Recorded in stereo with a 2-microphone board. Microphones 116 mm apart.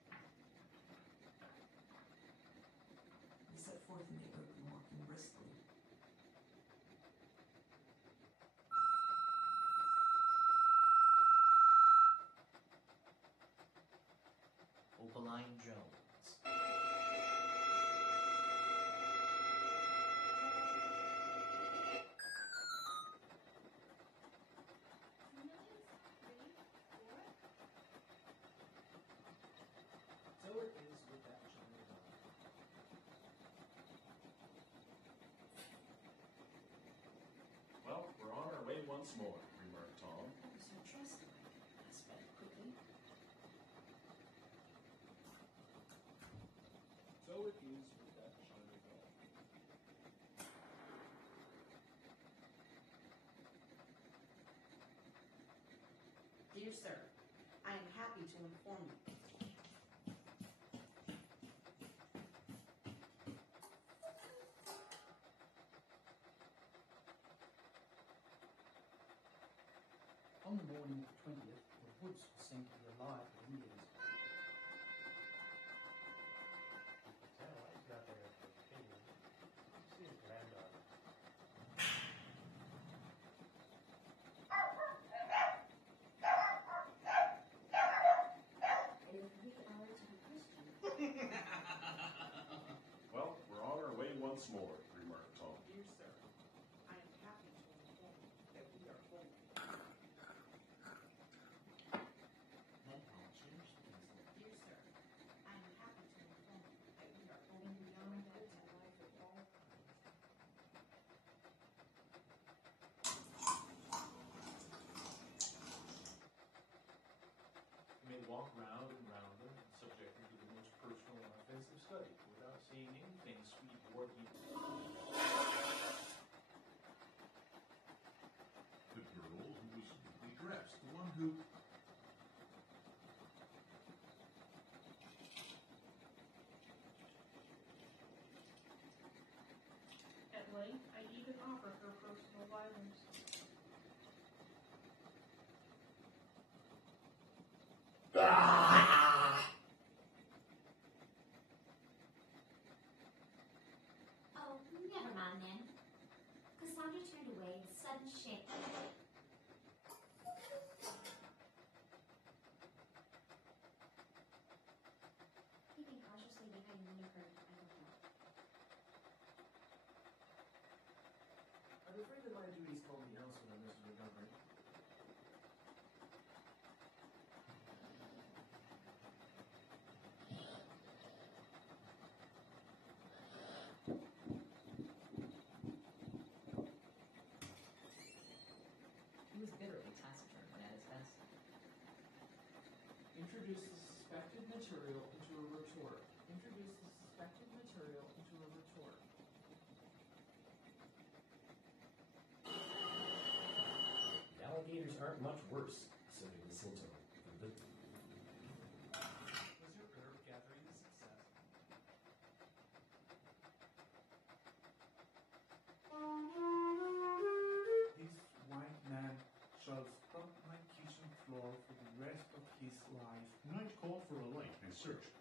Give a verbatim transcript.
He set forth in the open, walking briskly. Opaline Jones. So it is with that China dog. Well, we're on our way once more, remarked Tom. Oh, so trustworthy, I spoke quickly. So it is with that China dog. Dear sir, I am happy to inform you. On the morning of the twentieth, the woods were seen to be alive with Indians. You can tell he's got there for his opinion. See his granddaughter. In a week hour to be Christian. Well, we're on our way once more, remarked Tom. Dear sir, I am happy to inform you that we are home. Dear sir, I am happy to inform you that we are going beyond that to life of all kinds. You may walk round and round them, subjected to the most personal and offensive study, without seeing anything sweet or evil. The girl who was neatly dressed, the one who... At length, I even offered her personal violence. Ah! Oh, never mind then. Cassandra turned away in sudden shame. Keeping cautiously behind me and her, I looked out. I'm afraid that my duties call me elsewhere, Mister Montgomery. He was bitterly taciturn when at his best. Introduce the suspected material into a retort. Introduce the suspected material into a retort. Alligators aren't much worse, said Jacinto. Was your herb gathering a success? This white man shall scrub my kitchen floor for the rest of his life. Night called for a light and search.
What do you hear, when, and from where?
0.1 s typing on a keyboard: 15° left (ahead or behind), 2.5 m
3.5 s a woman speaking: 30° left (ahead or behind), 2 m
8.7 s a flute: 20° left (ahead or behind), 0.8 m
15.0 s a man speaking: 10° right (ahead or behind), 1.1 m
16.4 s a violin: 10° right (ahead or behind), 3 m
22.2 s an alarm: 20° left (ahead or behind), 1.6 m
25.2 s a woman speaking: 5° left (ahead or behind), 2 m
30.4 s a man speaking: 20° right (ahead or behind), 1.9 m
35.5 s keys jangling: 20° left (ahead or behind), 3 m
37.8 s a man speaking: centre (ahead or behind), 1.4 m
40.4 s a woman speaking: 10° right (ahead or behind), 1.4 m
45.2 s tearing paper: 15° right (ahead or behind), 2.5 m
47.2 s a man speaking: 20° left (ahead or behind), 1.2 m
50.4 s a gunshot: 10° left (ahead or behind), 0.9 m
56.5 s a woman speaking: 25° left (ahead or behind), 1.5 m
59.1 s running footsteps: 55° left (ahead or behind), 0.6 m; by 63.4 s 20° left (ahead or behind), 2.0 m
63.6 s a chime: 25° right (ahead or behind), 0.6 m
70.4 s a man speaking: 15° left (ahead or behind), 1.1 m
74.0 s a trumpet: 35° right (ahead or behind), 0.6 m
77.0 s a man speaking: 15° right (ahead or behind), 1.1 m
81.6 s a clap: 20° left (ahead or behind), 1.1 m
84.5 s a dog barking: 5° right (ahead or behind), 2 m
89.0 s a woman speaking: 25° left (ahead or behind), 1.2 m
90.8 s laughter: 5° right (ahead or behind), 1.2 m
93.1 s a man speaking: 20° left (ahead or behind), 1.3 m
95.7 s a woman speaking: 5° right (ahead or behind), 0.9 m
99.6 s chewing: 35° left (ahead or behind), 0.5 m
102.8 s a man speaking: 5° left (ahead or behind), 2.5 m
104.3 s a woman speaking: 5° left (ahead or behind), 2.5 m
107.6 s a woman speaking: 15° left (ahead or behind), 0.9 m
113.0 s chewing: centre (ahead or behind), 1.5 m
118.0 s a man speaking: 10° left (ahead or behind), 1.3 m
124.3 s a toilet flushing: 40° right (ahead or behind), 0.7 m
128.9 s a man speaking: 25° right (ahead or behind), 1.6 m
135.0 s a rattle: 70° left (ahead or behind), 1.1 m
140.3 s a woman speaking: 5° right (ahead or behind), 3.5 m
143.1 s a camera shutter: 75° left (ahead or behind), 0.7 m
148.1 s a scream: 20° left (ahead or behind), 1.7 m
154.3 s a woman speaking: 20° left (ahead or behind), 2.5 m
158.5 s a gunshot: 10° left (ahead or behind), 1.9 m
159.9 s a chime: 10° right (ahead or behind), 2 m
165.8 s a woman speaking: 20° left (ahead or behind), 1.9 m
171.8 s a man speaking: 25° left (ahead or behind), 1.9 m
177.5 s breathing: 50° left (ahead or behind), 1.0 m
183.9 s tapping: 60° right (ahead or behind), 0.6 m
187.4 s a squeak: 15° right (ahead or behind), 0.5 m
189.3 s a man speaking: 15° left (ahead or behind), 1.3 m
193.1 s a woman speaking: centre (ahead or behind), 2.5 m
196.2 s a woman speaking: 5° left (ahead or behind), 3 m
202.4 s an alarm: 15° left (ahead or behind), 1.6 m
204.3 s a man speaking: 15° right (ahead or behind), 1.4 m
207.6 s a dropped coin: 10° right (ahead or behind), 1.6 m
209.6 s a man speaking: 20° right (ahead or behind), 1.2 m
215.9 s a flute: 40° left (ahead or behind), 1.4 m
217.9 s a man speaking: 20° left (ahead or behind), 1.3 m
223.4 s a man speaking: 5° left (ahead or behind), 1.6 m